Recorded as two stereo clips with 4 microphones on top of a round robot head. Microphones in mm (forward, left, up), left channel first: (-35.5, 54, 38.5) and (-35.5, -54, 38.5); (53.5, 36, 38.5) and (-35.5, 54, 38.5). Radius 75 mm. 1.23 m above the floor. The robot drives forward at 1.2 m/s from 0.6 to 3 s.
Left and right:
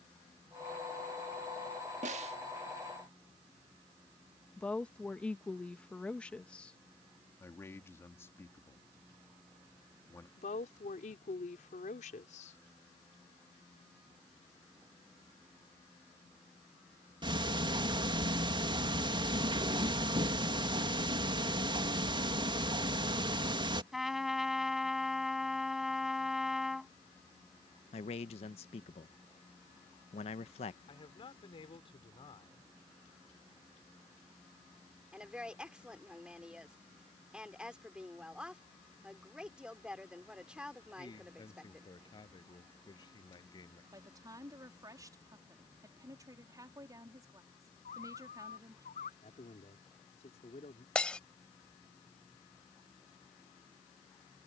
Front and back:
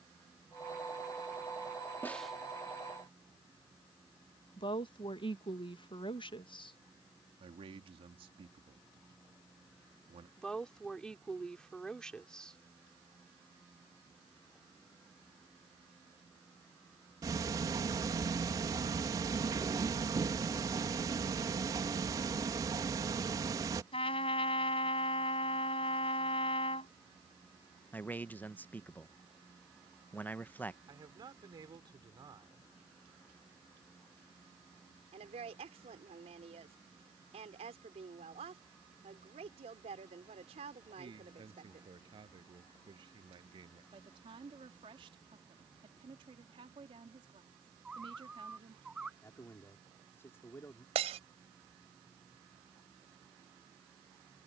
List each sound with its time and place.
2.0 s a snare drum: 85° right; by 2.4 s 105° right
4.6 s a woman speaking: 10° left
7.4 s a man speaking: 155° left
10.4 s a woman speaking: 70° left
17.2 s ticking: 130° right
23.9 s a trumpet: straight ahead
27.9 s a man speaking: 60° left
30.9 s a man speaking: 130° left
35.1 s a woman speaking: 170° right
41.0 s a man speaking: 140° left
43.9 s a woman speaking: 145° right
47.9 s a bird: 90° left
49.2 s a man speaking: 50° left
51.0 s breaking glass: 170° left